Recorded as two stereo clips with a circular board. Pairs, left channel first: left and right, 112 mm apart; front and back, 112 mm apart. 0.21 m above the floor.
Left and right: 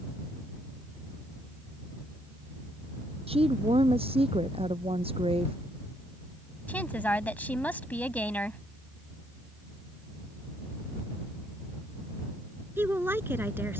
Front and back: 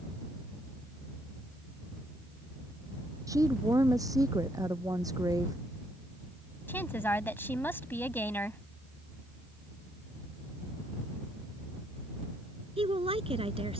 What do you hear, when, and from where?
3.3 s a woman speaking: 120° right
6.7 s a woman speaking: 40° left
12.8 s a woman speaking: 160° right